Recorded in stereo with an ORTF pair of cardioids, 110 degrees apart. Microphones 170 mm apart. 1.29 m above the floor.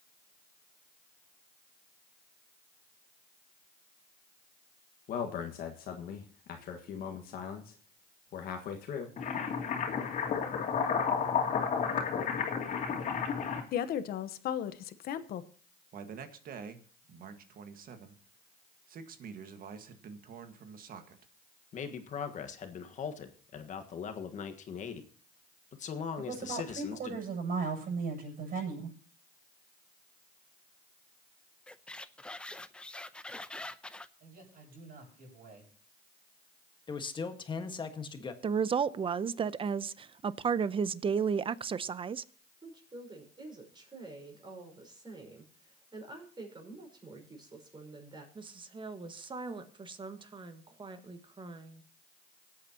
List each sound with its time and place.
5.1 s a man speaking: 65° left, 1.6 m
9.2 s boiling: 50° left, 3 m
13.7 s a woman speaking: 65° left, 1.0 m
15.9 s a man speaking: 60° right, 1.7 m
21.7 s a man speaking: 50° left, 1.5 m
26.2 s a woman speaking: 60° right, 7.5 m
31.7 s a squeak: 5° left, 0.6 m
34.2 s a man speaking: 60° right, 7.5 m
36.9 s a man speaking: 30° left, 1.6 m
38.4 s a woman speaking: 30° right, 0.6 m
42.6 s a woman speaking: 25° right, 5 m
48.4 s a woman speaking: 30° right, 1.6 m